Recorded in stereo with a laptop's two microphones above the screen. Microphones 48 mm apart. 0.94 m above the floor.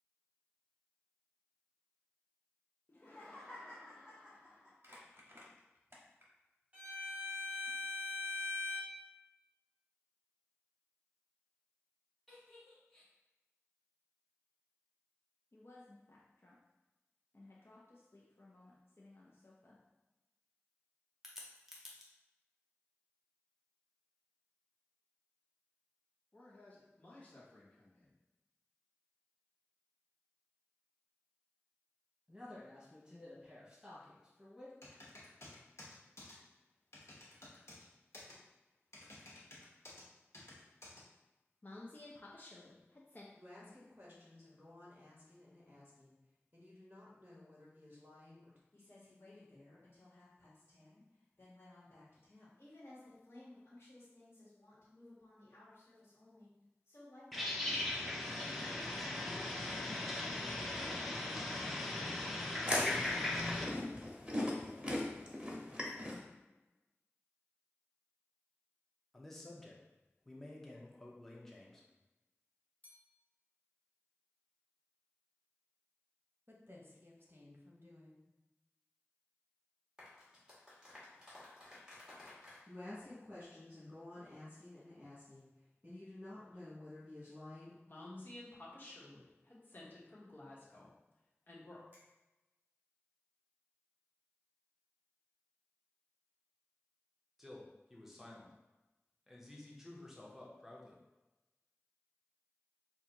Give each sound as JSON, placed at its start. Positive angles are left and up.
{"t": 2.9, "sound": "laughter", "side_deg": 50, "distance_m": 0.7}
{"t": 4.8, "sound": "crumpling", "side_deg": -50, "distance_m": 1.1}
{"t": 6.7, "sound": "a violin", "side_deg": -30, "distance_m": 0.9}
{"t": 12.3, "sound": "a giggle", "side_deg": 5, "distance_m": 1.4}
{"t": 15.5, "sound": "a woman speaking", "side_deg": 55, "distance_m": 0.7}
{"t": 21.2, "sound": "a crack", "side_deg": -10, "distance_m": 0.8}
{"t": 26.3, "sound": "a man speaking", "side_deg": 30, "distance_m": 1.8}
{"t": 32.3, "sound": "a man speaking", "side_deg": -20, "distance_m": 1.1}
{"t": 34.8, "sound": "typing on a keyboard", "side_deg": 70, "distance_m": 1.0}
{"t": 41.6, "sound": "a woman speaking", "side_deg": 40, "distance_m": 0.5}
{"t": 43.4, "sound": "a woman speaking", "side_deg": -35, "distance_m": 1.1}
{"t": 48.7, "sound": "a woman speaking", "side_deg": 60, "distance_m": 1.3}
{"t": 52.6, "sound": "a woman speaking", "side_deg": 60, "distance_m": 1.6}
{"t": 57.3, "sound": "a bird", "side_deg": 0, "distance_m": 0.6}
{"t": 62.7, "sound": "chewing", "side_deg": -20, "distance_m": 0.8}
{"t": 69.1, "sound": "a man speaking", "side_deg": 5, "distance_m": 0.6}
{"t": 72.8, "sound": "a bell", "side_deg": 35, "distance_m": 0.8}
{"t": 76.5, "sound": "a woman speaking", "side_deg": -50, "distance_m": 0.9}
{"t": 80.0, "sound": "a clap", "side_deg": -15, "distance_m": 1.8}
{"t": 82.7, "sound": "a woman speaking", "side_deg": -40, "distance_m": 1.5}
{"t": 87.9, "sound": "a woman speaking", "side_deg": 45, "distance_m": 1.3}
{"t": 91.9, "sound": "a finger snap", "side_deg": -35, "distance_m": 1.7}
{"t": 97.4, "sound": "a man speaking", "side_deg": -5, "distance_m": 0.6}